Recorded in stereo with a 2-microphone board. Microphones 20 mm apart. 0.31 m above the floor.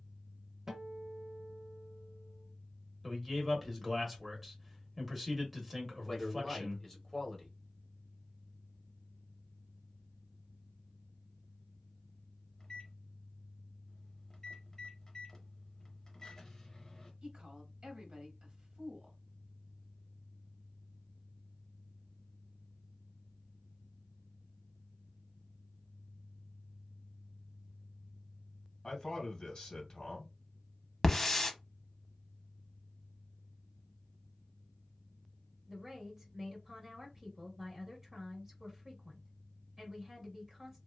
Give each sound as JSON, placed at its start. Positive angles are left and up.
{"t": 0.7, "sound": "a guitar", "side_deg": -30, "distance_m": 0.8}
{"t": 3.0, "sound": "a man speaking", "side_deg": 5, "distance_m": 1.0}
{"t": 6.0, "sound": "a man speaking", "side_deg": 15, "distance_m": 1.0}
{"t": 12.6, "sound": "a microwave", "side_deg": 25, "distance_m": 0.8}
{"t": 17.2, "sound": "a woman speaking", "side_deg": -50, "distance_m": 1.3}
{"t": 28.8, "sound": "a man speaking", "side_deg": 35, "distance_m": 1.7}
{"t": 31.0, "sound": "a hiss", "side_deg": 15, "distance_m": 0.6}
{"t": 35.7, "sound": "a woman speaking", "side_deg": -20, "distance_m": 1.2}